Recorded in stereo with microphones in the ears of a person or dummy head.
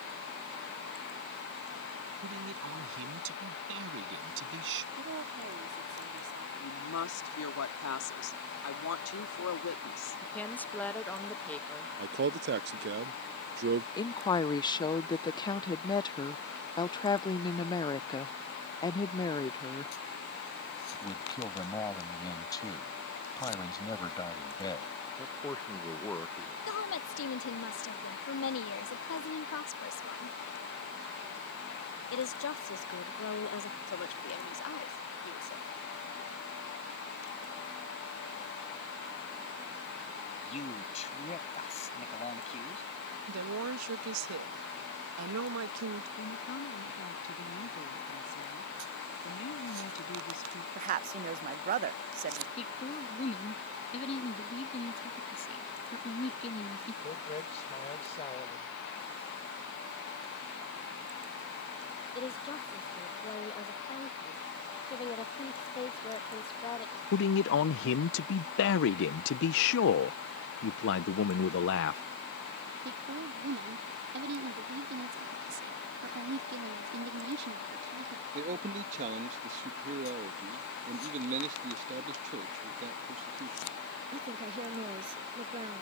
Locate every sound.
2.2 s a man speaking: 75° right (ahead or behind); by 4.8 s 65° right (ahead or behind)
5.0 s a woman speaking: 60° right (ahead or behind)
6.6 s a woman speaking: 85° left
10.2 s a woman speaking: 5° left (ahead or behind)
12.0 s a man speaking: 55° right (ahead or behind)
14.0 s a woman speaking: 20° left (ahead or behind)
20.9 s a man speaking: 20° left (ahead or behind)
25.2 s a man speaking: 10° left (ahead or behind)
26.7 s a woman speaking: 70° left (ahead or behind)
32.1 s a woman speaking: 65° left (ahead or behind)
33.9 s a woman speaking: 75° left (ahead or behind)
40.4 s a man speaking: 35° left (ahead or behind)
43.3 s a woman speaking: 85° right
46.2 s a woman speaking: 65° left (ahead or behind)
50.8 s a woman speaking: 45° right (ahead or behind)
52.6 s a woman speaking: 30° left (ahead or behind)
57.0 s a man speaking: 35° left (ahead or behind)
62.1 s a woman speaking: 25° left (ahead or behind)
67.1 s a man speaking: 60° left (ahead or behind)
72.8 s a woman speaking: 55° right (ahead or behind)
78.3 s a man speaking: 40° right (ahead or behind)
84.1 s a woman speaking: 30° right (ahead or behind)